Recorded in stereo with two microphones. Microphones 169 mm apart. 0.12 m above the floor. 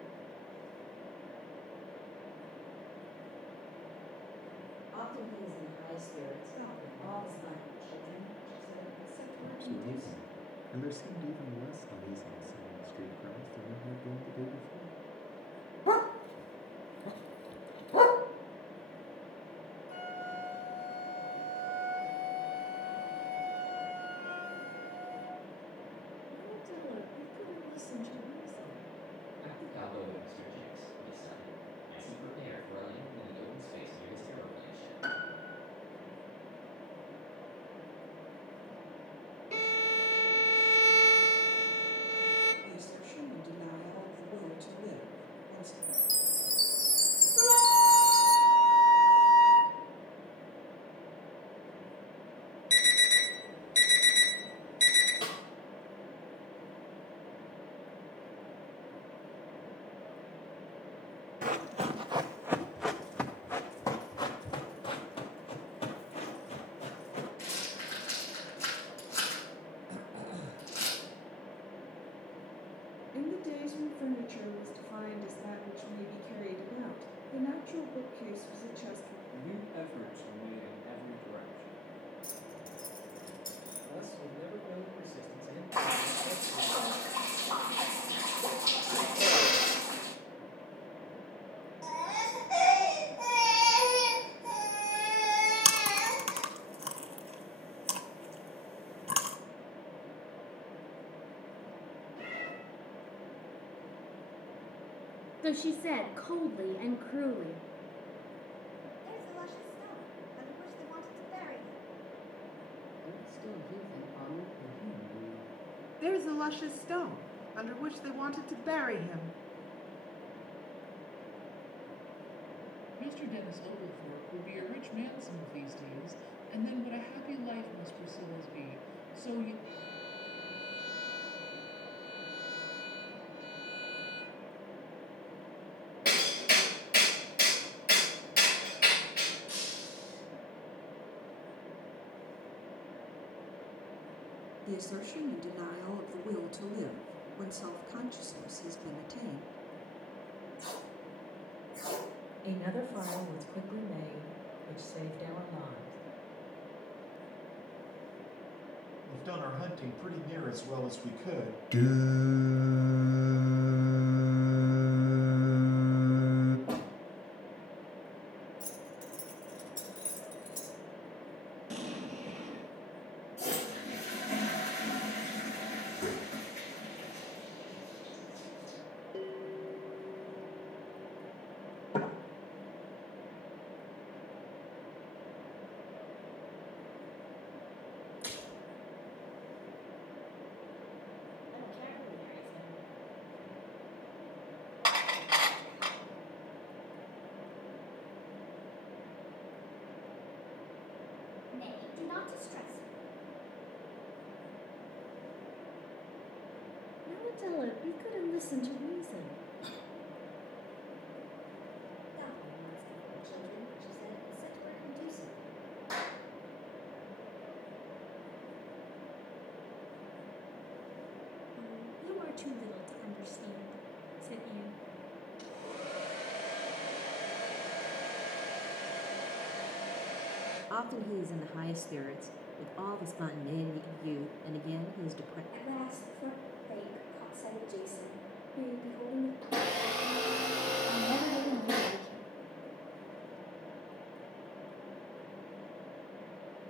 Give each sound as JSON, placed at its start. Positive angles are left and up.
{"t": 4.9, "sound": "a woman speaking", "side_deg": 0, "distance_m": 7.5}
{"t": 6.5, "sound": "a woman speaking", "side_deg": 55, "distance_m": 4.5}
{"t": 9.4, "sound": "a man speaking", "side_deg": 10, "distance_m": 1.5}
{"t": 15.9, "sound": "a dog barking", "side_deg": 40, "distance_m": 0.8}
{"t": 19.9, "sound": "a flute", "side_deg": -60, "distance_m": 1.7}
{"t": 26.3, "sound": "a woman speaking", "side_deg": 45, "distance_m": 3.0}
{"t": 29.4, "sound": "a man speaking", "side_deg": 25, "distance_m": 4.0}
{"t": 35.0, "sound": "a piano", "side_deg": -20, "distance_m": 3.0}
{"t": 39.5, "sound": "a violin", "side_deg": -45, "distance_m": 0.8}
{"t": 42.6, "sound": "a woman speaking", "side_deg": 30, "distance_m": 4.0}
{"t": 45.8, "sound": "a chime", "side_deg": -25, "distance_m": 1.7}
{"t": 47.4, "sound": "a flute", "side_deg": 0, "distance_m": 6.0}
{"t": 52.7, "sound": "an alarm", "side_deg": 45, "distance_m": 2.5}
{"t": 55.2, "sound": "a snare drum", "side_deg": 25, "distance_m": 3.0}
{"t": 61.4, "sound": "running footsteps", "side_deg": -55, "distance_m": 1.0}
{"t": 67.4, "sound": "a rattle", "side_deg": 15, "distance_m": 5.5}
{"t": 69.9, "sound": "throat clearing", "side_deg": -45, "distance_m": 1.6}
{"t": 73.1, "sound": "a woman speaking", "side_deg": 10, "distance_m": 1.9}
{"t": 79.3, "sound": "a man speaking", "side_deg": 15, "distance_m": 6.0}
{"t": 82.2, "sound": "keys jangling", "side_deg": 55, "distance_m": 3.5}
{"t": 83.9, "sound": "a man speaking", "side_deg": -10, "distance_m": 6.0}
{"t": 85.7, "sound": "dripping", "side_deg": -20, "distance_m": 1.2}
{"t": 89.2, "sound": "a drill", "side_deg": 60, "distance_m": 1.1}
{"t": 91.8, "sound": "a baby crying", "side_deg": 5, "distance_m": 6.0}
{"t": 95.7, "sound": "chewing", "side_deg": -40, "distance_m": 0.8}
{"t": 102.2, "sound": "a cat meowing", "side_deg": 0, "distance_m": 7.5}
{"t": 105.4, "sound": "a woman speaking", "side_deg": 10, "distance_m": 1.5}
{"t": 109.0, "sound": "a woman speaking", "side_deg": -5, "distance_m": 5.0}
{"t": 113.0, "sound": "a man speaking", "side_deg": 25, "distance_m": 5.0}
{"t": 116.0, "sound": "a woman speaking", "side_deg": -5, "distance_m": 1.2}
{"t": 123.0, "sound": "a woman speaking", "side_deg": 55, "distance_m": 2.5}
{"t": 129.6, "sound": "a violin", "side_deg": 30, "distance_m": 7.0}
{"t": 136.1, "sound": "hammering", "side_deg": 60, "distance_m": 4.5}
{"t": 139.5, "sound": "breaking glass", "side_deg": -10, "distance_m": 6.0}
{"t": 144.7, "sound": "a woman speaking", "side_deg": -25, "distance_m": 1.6}
{"t": 150.6, "sound": "tape being pulled", "side_deg": 25, "distance_m": 2.5}
{"t": 152.4, "sound": "a woman speaking", "side_deg": -20, "distance_m": 4.5}
{"t": 159.1, "sound": "a man speaking", "side_deg": -20, "distance_m": 4.5}
{"t": 161.7, "sound": "singing", "side_deg": 20, "distance_m": 1.3}
{"t": 166.7, "sound": "a door slam", "side_deg": -20, "distance_m": 6.5}
{"t": 168.6, "sound": "keys jangling", "side_deg": 50, "distance_m": 3.0}
{"t": 171.7, "sound": "an explosion", "side_deg": -45, "distance_m": 1.0}
{"t": 173.4, "sound": "a toilet flushing", "side_deg": 40, "distance_m": 3.5}
{"t": 179.1, "sound": "a bell", "side_deg": -20, "distance_m": 1.2}
{"t": 181.9, "sound": "knocking", "side_deg": 35, "distance_m": 3.0}
{"t": 188.2, "sound": "a splash", "side_deg": -10, "distance_m": 2.0}
{"t": 191.5, "sound": "a woman speaking", "side_deg": 35, "distance_m": 4.5}
{"t": 194.8, "sound": "dishes clattering", "side_deg": -25, "distance_m": 1.1}
{"t": 201.5, "sound": "a woman speaking", "side_deg": 10, "distance_m": 5.5}
{"t": 207.1, "sound": "a woman speaking", "side_deg": 10, "distance_m": 2.5}
{"t": 209.6, "sound": "a cough", "side_deg": 35, "distance_m": 5.0}
{"t": 212.2, "sound": "a woman speaking", "side_deg": 50, "distance_m": 5.0}
{"t": 215.9, "sound": "a clap", "side_deg": -20, "distance_m": 5.5}
{"t": 221.6, "sound": "a woman speaking", "side_deg": -20, "distance_m": 1.7}
{"t": 225.4, "sound": "a hair dryer", "side_deg": 30, "distance_m": 6.0}
{"t": 230.7, "sound": "a woman speaking", "side_deg": -15, "distance_m": 1.0}
{"t": 235.5, "sound": "a woman speaking", "side_deg": 30, "distance_m": 6.5}
{"t": 239.4, "sound": "a blender", "side_deg": -20, "distance_m": 7.5}
{"t": 240.9, "sound": "a woman speaking", "side_deg": 5, "distance_m": 4.5}